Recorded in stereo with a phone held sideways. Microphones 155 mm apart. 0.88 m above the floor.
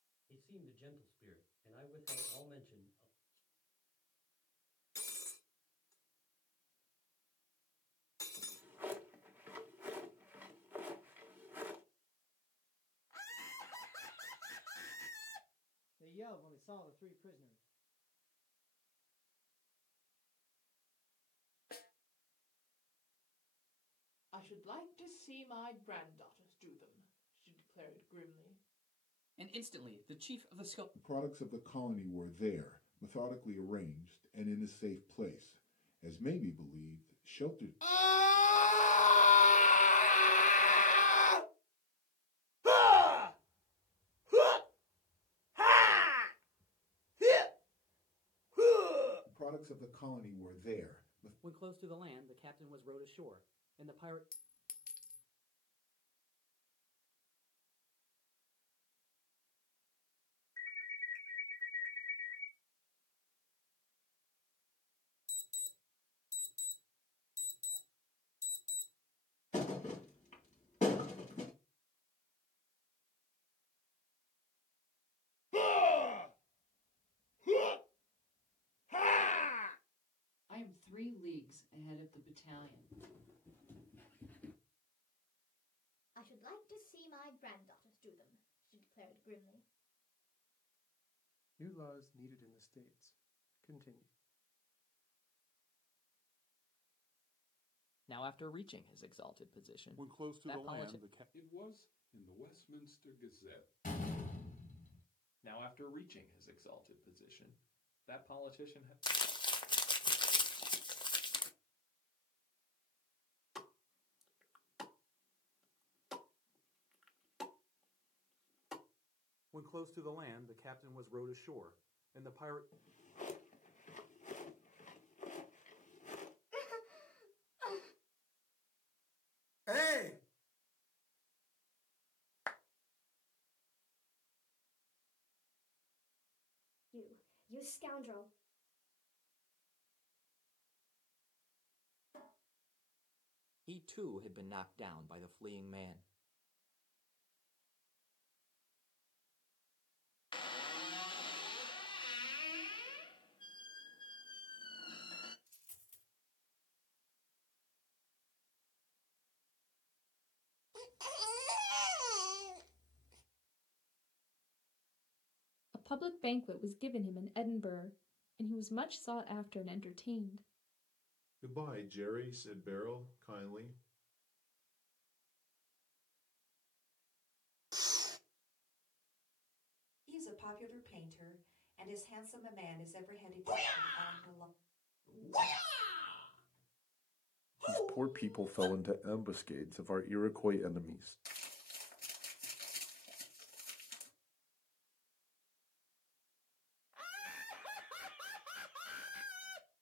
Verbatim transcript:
He seemed a gentle spirit, and I withheld all mention of They yelled when they saw the three prisoners. I should like to see my granddaughters do them, she declared grimly. And instantly, the chief of the Skull... The products of the colony were there, methodically arranged, and in a safe place, as may be believed, sheltered... The products of the colony were there. When close to the land, the captain was rowed ashore, and the pirate... I am three leagues ahead of the battalion. I should like to see my granddaughters do them, she declared grimly. New laws needed in the States. Continue. Now, after reaching his exalted position... When close to the land, the ca- It was in the Westminster Gazette. Now, after reaching his exalted position, that politician had... When close to the land, the captain was rowed ashore, and the pirate... Hey! You, you scoundrel. He too had been knocked down by the fleeing man. A public banquet was given him in Edinburgh, and he was much sought after and entertained. Goodbye, Jerry, said Beryl kindly. He is a popular painter, and as handsome a man as ever had existed on the lo- These poor people fell into ambuscades of our Iroquois enemies.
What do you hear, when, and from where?
0.3 s a man speaking: 10° left (ahead or behind), 2.5 m
2.1 s cutlery clinking: 20° left (ahead or behind), 1.3 m
8.4 s a drawer: 10° right (ahead or behind), 1.0 m
13.1 s laughter: 20° left (ahead or behind), 1.5 m
16.0 s a man speaking: 50° left (ahead or behind), 0.9 m
21.7 s a snare drum: 85° left, 0.7 m
24.3 s a woman speaking: 45° left (ahead or behind), 2.5 m
29.4 s a man speaking: 35° right (ahead or behind), 1.0 m
30.9 s a man speaking: 50° left (ahead or behind), 0.8 m
37.8 s a scream: 55° left (ahead or behind), 1.3 m
42.6 s a scream: 20° right (ahead or behind), 1.0 m
49.3 s a man speaking: 70° left (ahead or behind), 2.0 m
51.4 s a man speaking: 35° right (ahead or behind), 0.7 m
54.3 s a clink: 65° left (ahead or behind), 0.8 m
60.6 s an alarm: 20° left (ahead or behind), 2 m
65.3 s an alarm: 50° left (ahead or behind), 3.5 m
69.5 s a thud: 50° left (ahead or behind), 3 m
75.5 s a scream: 55° left (ahead or behind), 0.7 m
80.5 s a woman speaking: 45° left (ahead or behind), 3.5 m
82.5 s footsteps: 15° left (ahead or behind), 2.5 m; by 84.6 s 10° left (ahead or behind), 0.9 m
86.2 s a woman speaking: 65° left (ahead or behind), 2.5 m
91.6 s a man speaking: 20° left (ahead or behind), 0.9 m
98.1 s a man speaking: 35° left (ahead or behind), 0.6 m
100.0 s a man speaking: 30° right (ahead or behind), 0.5 m
101.3 s a man speaking: 75° left (ahead or behind), 1.7 m
103.8 s a door slam: 60° left (ahead or behind), 3 m
105.4 s a man speaking: 70° left (ahead or behind), 1.6 m
109.0 s crumpling: 30° left (ahead or behind), 0.8 m
113.5 s a pop: centre (ahead or behind), 1.3 m
119.5 s a man speaking: 20° right (ahead or behind), 0.8 m
122.7 s a drawer: 55° left (ahead or behind), 0.9 m
126.5 s a gasp: 10° left (ahead or behind), 1.2 m
129.7 s a shout: 15° left (ahead or behind), 1.0 m
132.5 s a clap: 10° left (ahead or behind), 0.7 m
136.9 s a woman speaking: 45° left (ahead or behind), 2 m
142.1 s a cupboard door: 65° left (ahead or behind), 2.5 m
143.7 s a man speaking: 35° right (ahead or behind), 0.6 m
150.3 s a squeak: 30° left (ahead or behind), 0.5 m
155.5 s a dropped coin: 50° left (ahead or behind), 3.5 m
160.8 s a baby crying: 25° right (ahead or behind), 0.7 m
165.7 s a woman speaking: 35° left (ahead or behind), 0.8 m
171.4 s a man speaking: 10° right (ahead or behind), 1.0 m
177.7 s breathing: 25° right (ahead or behind), 0.5 m
180.1 s a woman speaking: 50° left (ahead or behind), 3.5 m
183.5 s a shout: 55° left (ahead or behind), 3.5 m
187.7 s a man speaking: 15° left (ahead or behind), 0.5 m
191.2 s crumpling: 75° left (ahead or behind), 2.5 m
196.9 s laughter: 10° right (ahead or behind), 1.4 m